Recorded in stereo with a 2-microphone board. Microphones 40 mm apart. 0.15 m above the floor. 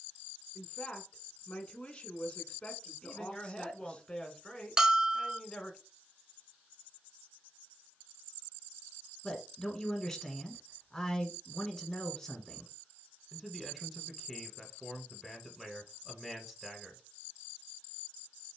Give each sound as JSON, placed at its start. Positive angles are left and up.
{"t": 0.6, "sound": "a woman speaking", "side_deg": 30, "distance_m": 1.3}
{"t": 3.0, "sound": "a man speaking", "side_deg": 20, "distance_m": 1.2}
{"t": 4.8, "sound": "a bell", "side_deg": -15, "distance_m": 0.6}
{"t": 9.2, "sound": "a man speaking", "side_deg": 15, "distance_m": 1.2}
{"t": 13.3, "sound": "a man speaking", "side_deg": 0, "distance_m": 1.2}